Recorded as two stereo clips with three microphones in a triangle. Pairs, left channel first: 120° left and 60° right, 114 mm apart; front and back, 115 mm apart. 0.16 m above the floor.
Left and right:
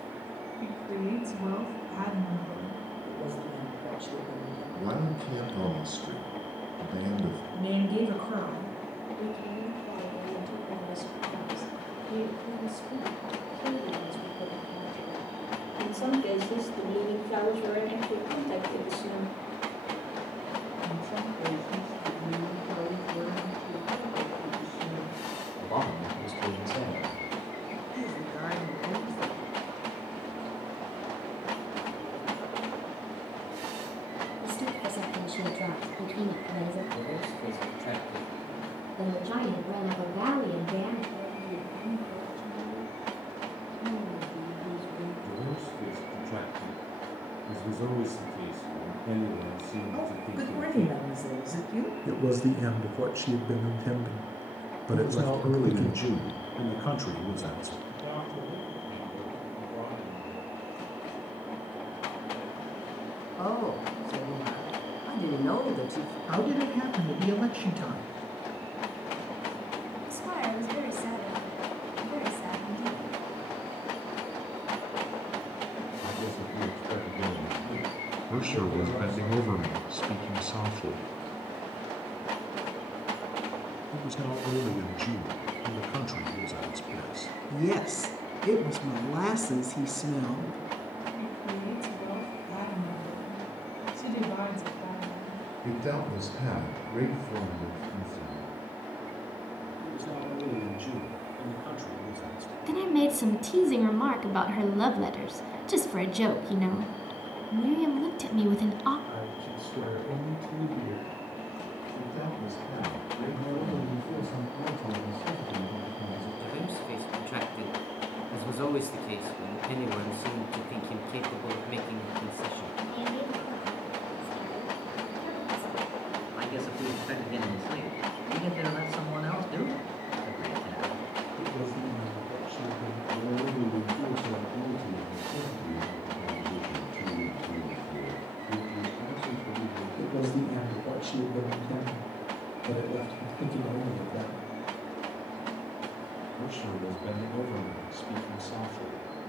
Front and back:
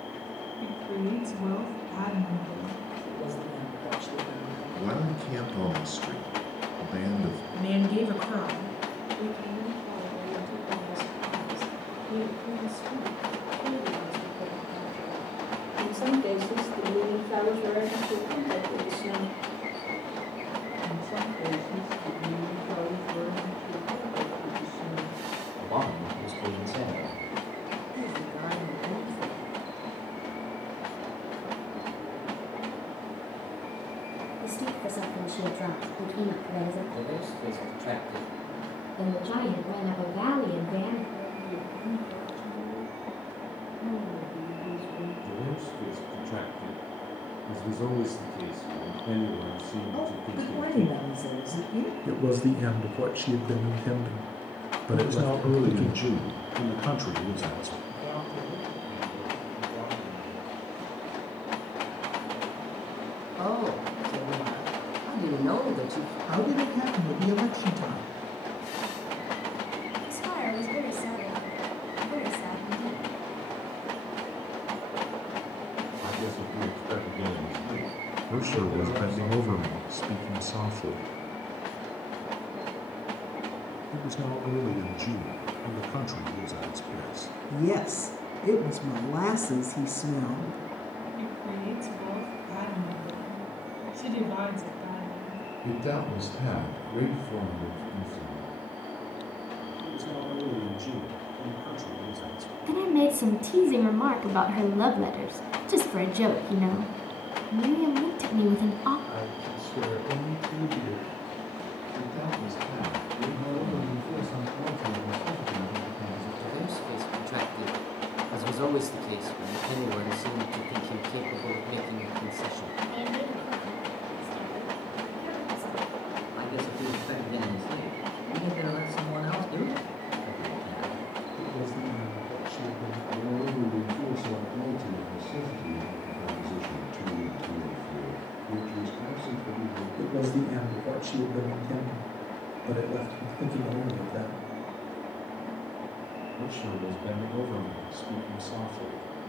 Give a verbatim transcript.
He creates wealth admirably. Loud Canton Street, a band of... Man gave a cry. We came to follow and took all his eyes. He improved his food. In some cases, the blooming flowers were right up to contact with the snow. In some cases, the blooming flowers were right up to contact with the snow. A bomb was put inside. Here's the guy who owns them. The stick was up and she dropped between it legs. The horse was attractive. Then the giant ran up a valley and ran. As was always the case when anyone seemed oh, to think good morning, Mademoiselle. Is it you? It was the end of what she had been intending. But it was now early in June, in the country was out. Oh, I didn't know that you... How did it happen at the election time? The Squire was very sad. Very sad indeed. I guess if we expect again. Ursula was bending over me, speaking softly. It was now early in June, and the country was at its best. Yes, it was molasses he smelled. He creates wealth admirably. She divides it by. It doubtless had great formative influence. It was now early in June, and the country was at its best. Then I made some teasing remark about her love letters, just for a joke, you know. Miriam looked at me with an awkward... I can swear only to the dear. The thought was kind. It no longer feel some quality and sympathy because of the Prince's face contracted, as was always the case when anyone seemed to think him capable of making a concession. I guess if we were trying to get in the sleep, we had better let someone else do it. It was the end of what she had been no longer would feel some quality and sympathy. It was the end of what she had been intending, but it left me thinking only of that. Ursula was bending over me, speaking softly.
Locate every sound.
0.6 s a woman speaking: 25° right, 1.7 m
3.0 s a man speaking: 25° right, 3.5 m
4.8 s a man speaking: 90° right, 1.9 m
7.5 s a woman speaking: 90° right, 2.5 m
9.2 s a woman speaking: 165° left, 5 m
15.8 s a woman speaking: 125° left, 4 m
20.8 s a woman speaking: 35° right, 4 m
25.6 s a man speaking: 160° left, 5.5 m
27.9 s a woman speaking: 160° right, 1.7 m
34.4 s a woman speaking: 65° right, 2 m
36.9 s a man speaking: 145° left, 7 m
39.0 s a woman speaking: 15° right, 1.7 m
41.1 s a woman speaking: 20° right, 3.5 m
45.2 s a man speaking: 65° right, 4.5 m
49.9 s a woman speaking: 25° left, 1.7 m
52.0 s a man speaking: 115° right, 1.4 m
54.9 s a man speaking: 65° left, 1.6 m
57.9 s a man speaking: 115° right, 2.5 m
63.4 s a woman speaking: 165° left, 1.4 m
66.3 s a man speaking: 135° right, 2 m
70.1 s a woman speaking: 35° right, 1.7 m
76.0 s a man speaking: 150° left, 5.5 m
78.3 s a man speaking: 135° right, 1.2 m
83.9 s a man speaking: 35° left, 1.2 m
87.5 s a woman speaking: 35° left, 1.3 m
91.2 s a woman speaking: straight behind, 3.5 m
95.6 s a man speaking: straight ahead, 3 m
99.8 s a man speaking: 135° right, 2.5 m
102.7 s a woman speaking: 150° right, 1.0 m
109.1 s a man speaking: 45° right, 2.5 m
111.9 s a man speaking: 145° left, 7.5 m
113.3 s a man speaking: 150° left, 6.5 m
116.4 s a man speaking: straight behind, 1.2 m
122.8 s a woman speaking: 155° left, 3.5 m
126.4 s a man speaking: 20° left, 2 m
131.4 s a man speaking: 35° right, 3 m
133.1 s a man speaking: 105° left, 2.5 m
140.0 s a man speaking: 120° left, 2.5 m
146.4 s a man speaking: 135° left, 4 m